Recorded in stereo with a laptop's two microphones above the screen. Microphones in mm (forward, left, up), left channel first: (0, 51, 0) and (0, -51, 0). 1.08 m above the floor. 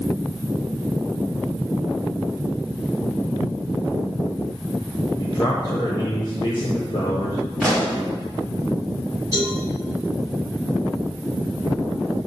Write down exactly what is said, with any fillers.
Drop to our knees, facing the flowers.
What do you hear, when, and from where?
5.2 s a man speaking: 45° left (ahead or behind), 0.9 m
7.6 s a pop: 10° left (ahead or behind), 1.3 m
9.3 s a cowbell: 50° left (ahead or behind), 1.2 m